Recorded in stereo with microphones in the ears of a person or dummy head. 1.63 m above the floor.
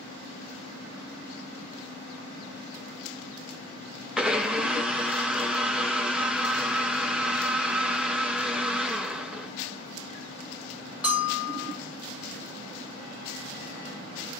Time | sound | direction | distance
4.2 | a blender | centre (ahead or behind) | 0.9 m
11.0 | a bell | centre (ahead or behind) | 1.7 m